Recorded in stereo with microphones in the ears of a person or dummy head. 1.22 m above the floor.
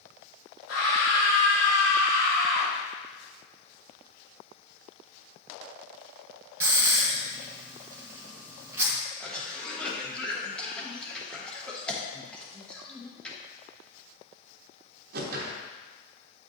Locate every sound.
0.7 s a scream: 65° left (ahead or behind), 3 m; by 2.7 s 40° left (ahead or behind), 3 m
6.6 s a hiss: 15° right (ahead or behind), 1.4 m
9.2 s a cough: 5° left (ahead or behind), 0.9 m
15.1 s a whoosh: 60° right (ahead or behind), 1.0 m